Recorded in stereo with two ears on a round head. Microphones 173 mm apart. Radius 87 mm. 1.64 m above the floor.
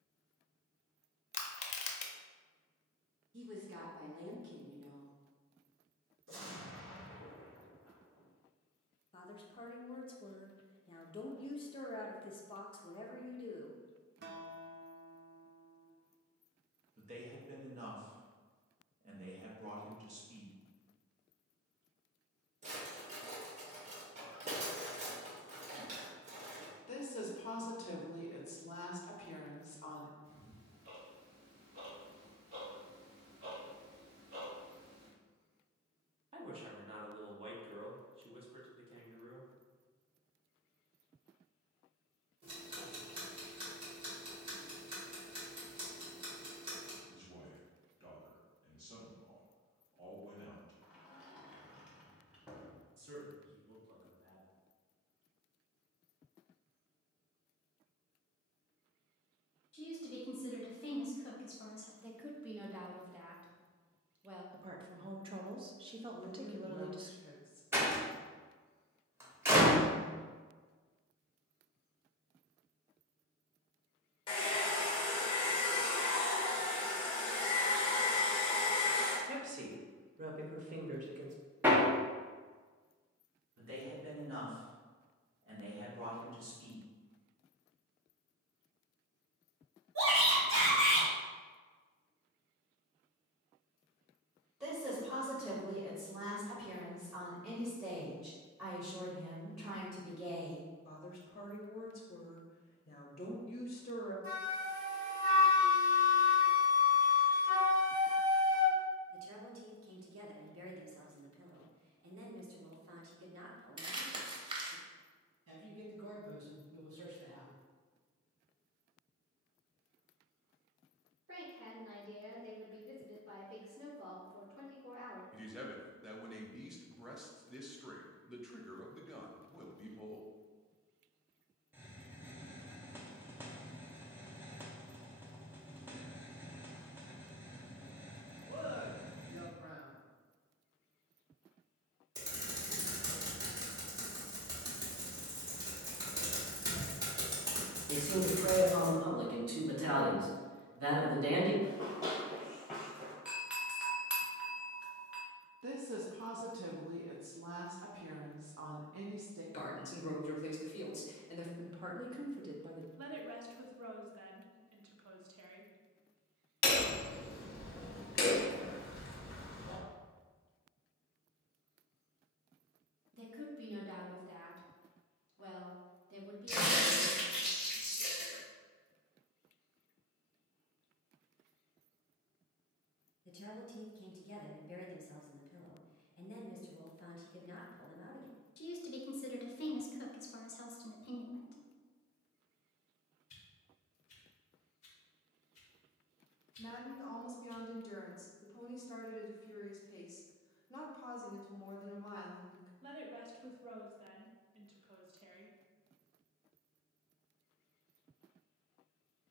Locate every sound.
1.3 s crushing: 35° left (ahead or behind), 0.5 m
3.3 s a woman speaking: 60° right (ahead or behind), 1.3 m
6.3 s an explosion: 70° right (ahead or behind), 1.8 m
9.1 s a woman speaking: 25° left (ahead or behind), 0.5 m
14.2 s a guitar: 55° right (ahead or behind), 0.6 m
17.0 s a man speaking: 40° right (ahead or behind), 1.0 m
22.6 s a drawer: 40° right (ahead or behind), 1.1 m
26.9 s a woman speaking: 35° left (ahead or behind), 0.9 m
30.2 s ticking: 50° right (ahead or behind), 1.1 m
36.3 s a man speaking: 30° right (ahead or behind), 0.9 m
42.4 s ticking: 25° right (ahead or behind), 1.4 m
47.1 s a man speaking: 25° right (ahead or behind), 1.5 m
50.8 s a sliding door: 5° right (ahead or behind), 1.0 m
53.0 s a man speaking: 60° right (ahead or behind), 1.0 m
59.7 s a woman speaking: 35° left (ahead or behind), 1.2 m
62.0 s a woman speaking: 10° right (ahead or behind), 0.6 m
64.5 s a woman speaking: 25° right (ahead or behind), 0.5 m
66.1 s a woman speaking: 25° left (ahead or behind), 1.1 m
67.7 s a door slam: 15° right (ahead or behind), 0.8 m
74.3 s a hair dryer: 25° left (ahead or behind), 0.9 m
79.3 s a woman speaking: 45° right (ahead or behind), 0.8 m
81.6 s hammering: 10° right (ahead or behind), 0.6 m
83.6 s a man speaking: 70° right (ahead or behind), 1.7 m
90.0 s a shout: 70° right (ahead or behind), 1.7 m
94.6 s a woman speaking: 15° right (ahead or behind), 1.2 m
100.8 s a woman speaking: 35° left (ahead or behind), 0.6 m
104.2 s a flute: 45° right (ahead or behind), 1.0 m
109.1 s a woman speaking: 80° right, 1.1 m
113.8 s crumpling: 25° right (ahead or behind), 0.7 m
115.5 s a man speaking: 85° right, 2.0 m
121.3 s a woman speaking: 75° right (ahead or behind), 1.9 m
125.3 s a man speaking: 5° right (ahead or behind), 0.8 m
131.7 s a hiss: 10° right (ahead or behind), 0.6 m
138.5 s a man speaking: 60° right (ahead or behind), 1.9 m
142.2 s typing on a keyboard: 20° right (ahead or behind), 1.1 m
147.9 s a man speaking: 85° right, 1.7 m
151.6 s running footsteps: 30° right (ahead or behind), 1.9 m; by 153.1 s 10° left (ahead or behind), 1.7 m
153.2 s a doorbell: 5° right (ahead or behind), 0.6 m
155.6 s a woman speaking: 75° right (ahead or behind), 0.5 m
159.5 s a man speaking: 35° left (ahead or behind), 0.9 m
161.6 s a woman speaking: 25° right (ahead or behind), 0.6 m
163.0 s a woman speaking: 85° right, 0.7 m
166.6 s hammering: 50° left (ahead or behind), 1.0 m
173.1 s a woman speaking: 60° right (ahead or behind), 1.4 m
176.5 s a crack: 5° right (ahead or behind), 1.4 m
183.2 s a woman speaking: 45° left (ahead or behind), 1.2 m
188.6 s a woman speaking: 55° left (ahead or behind), 0.7 m
193.3 s a whoosh: 35° left (ahead or behind), 0.9 m
196.6 s a woman speaking: 20° left (ahead or behind), 0.7 m
202.8 s a woman speaking: 30° right (ahead or behind), 0.8 m